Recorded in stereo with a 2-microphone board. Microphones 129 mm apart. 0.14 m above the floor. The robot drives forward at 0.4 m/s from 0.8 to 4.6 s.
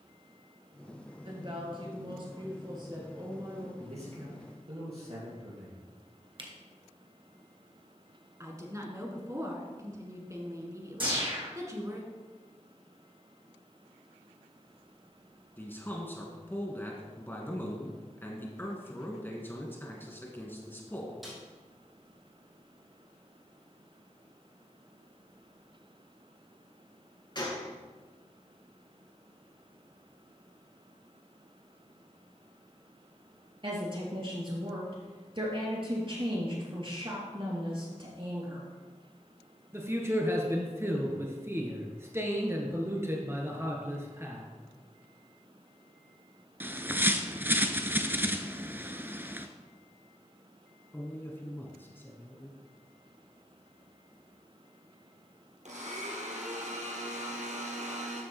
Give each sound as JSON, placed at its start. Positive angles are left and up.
{"t": 1.2, "sound": "a woman speaking", "side_deg": -45, "distance_m": 2.5}
{"t": 3.8, "sound": "a man speaking", "side_deg": -60, "distance_m": 3.0}
{"t": 6.4, "sound": "a camera shutter", "side_deg": -40, "distance_m": 1.4}
{"t": 8.4, "sound": "a woman speaking", "side_deg": -25, "distance_m": 1.5}
{"t": 11.0, "sound": "a whoosh", "side_deg": -40, "distance_m": 3.5}
{"t": 15.6, "sound": "a man speaking", "side_deg": 15, "distance_m": 1.7}
{"t": 21.2, "sound": "a snare drum", "side_deg": 0, "distance_m": 4.0}
{"t": 27.4, "sound": "a gunshot", "side_deg": 35, "distance_m": 2.5}
{"t": 33.6, "sound": "a woman speaking", "side_deg": -40, "distance_m": 3.0}
{"t": 39.7, "sound": "a man speaking", "side_deg": -20, "distance_m": 1.9}
{"t": 46.6, "sound": "a bird", "side_deg": -15, "distance_m": 0.6}
{"t": 50.9, "sound": "a man speaking", "side_deg": 15, "distance_m": 1.2}
{"t": 55.6, "sound": "a blender", "side_deg": -70, "distance_m": 2.0}